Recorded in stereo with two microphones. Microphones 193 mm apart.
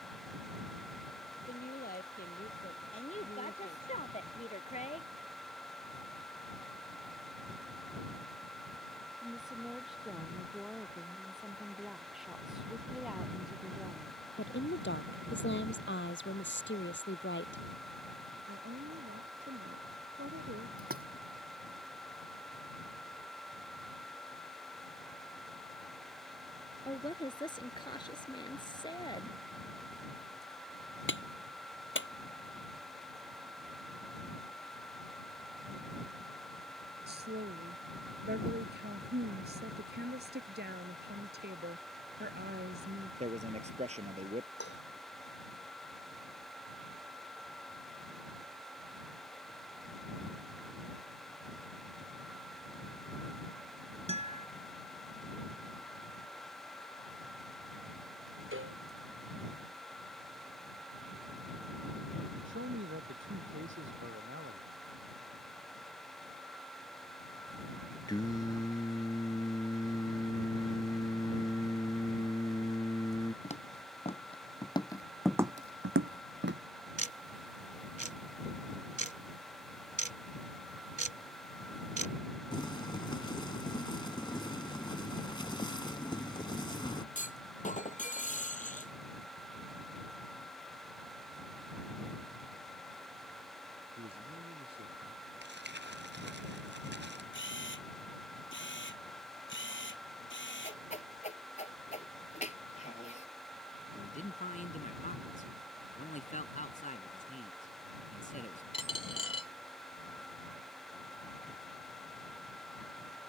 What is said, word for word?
The new life can use it. And you've got to stop it, Peter Craig. When the submerged dome, the door opened and something black shot swiftly out into the water. But in the dark, his lamb's eyes were mysteriously bright. I only want to know what it is. Oh, what has this incautious man said? Slowly, Beverly Calhoun set the candlestick down upon the table, her eyes moved. There was an expression of a whip. Show me what the two faces for the melody. Didn't find in their pockets. It only felt outside with his hands. Instead it was...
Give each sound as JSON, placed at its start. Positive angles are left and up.
{"t": 1.4, "sound": "a woman speaking", "side_deg": 45}
{"t": 2.9, "sound": "a woman speaking", "side_deg": 35}
{"t": 9.2, "sound": "a woman speaking", "side_deg": 0}
{"t": 14.4, "sound": "a woman speaking", "side_deg": 65}
{"t": 18.5, "sound": "a woman speaking", "side_deg": -65}
{"t": 20.8, "sound": "a splash", "side_deg": -45}
{"t": 26.9, "sound": "a woman speaking", "side_deg": 20}
{"t": 31.1, "sound": "a clap", "side_deg": 75}
{"t": 37.1, "sound": "a woman speaking", "side_deg": -55}
{"t": 43.2, "sound": "a man speaking", "side_deg": -35}
{"t": 44.6, "sound": "dishes clattering", "side_deg": 60}
{"t": 54.1, "sound": "a guitar", "side_deg": -35}
{"t": 58.5, "sound": "a cowbell", "side_deg": -85}
{"t": 62.5, "sound": "a man speaking", "side_deg": -75}
{"t": 68.1, "sound": "singing", "side_deg": 20}
{"t": 73.4, "sound": "footsteps", "side_deg": 35}
{"t": 77.0, "sound": "ticking", "side_deg": -40}
{"t": 82.5, "sound": "boiling", "side_deg": 25}
{"t": 87.2, "sound": "a clunk", "side_deg": 40}
{"t": 94.0, "sound": "a man speaking", "side_deg": -55}
{"t": 95.4, "sound": "crumpling", "side_deg": -60}
{"t": 97.3, "sound": "a camera shutter", "side_deg": 70}
{"t": 100.6, "sound": "a whoosh", "side_deg": 35}
{"t": 103.9, "sound": "a man speaking", "side_deg": 40}
{"t": 108.7, "sound": "a dropped coin", "side_deg": 25}